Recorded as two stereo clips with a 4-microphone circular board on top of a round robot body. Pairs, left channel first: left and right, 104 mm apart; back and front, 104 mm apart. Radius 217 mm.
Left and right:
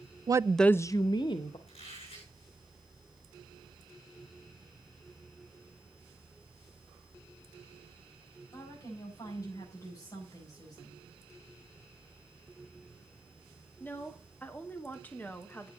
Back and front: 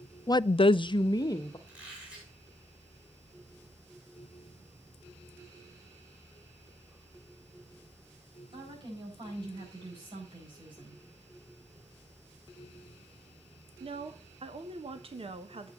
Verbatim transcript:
What does you mean? I reckon you'll find you have to do something, Susan. No, I only want to know how the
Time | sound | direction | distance
0.3 | a woman speaking | 130° right | 0.5 m
1.7 | a squeak | 80° left | 7.5 m
8.5 | a woman speaking | 40° left | 8.5 m
13.8 | a woman speaking | 20° left | 1.6 m